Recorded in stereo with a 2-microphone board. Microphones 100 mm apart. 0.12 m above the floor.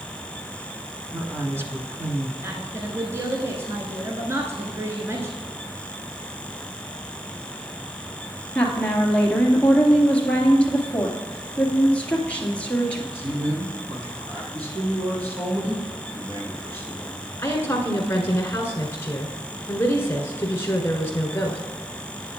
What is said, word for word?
I've got a good deal of it, my dear, but not to be bereavement. Half an hour later, an orderly was riding to the fort with instructions to return. I am talking of renting a house next year, for Liddy says to be sure there was no goat.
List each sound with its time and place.
1.1 s a woman speaking: 25° right (ahead or behind), 1.3 m
2.4 s a woman speaking: 25° right (ahead or behind), 1.3 m
8.6 s a woman speaking: 10° left (ahead or behind), 2 m
13.1 s a man speaking: 40° right (ahead or behind), 3.5 m
17.4 s a woman speaking: 25° left (ahead or behind), 1.2 m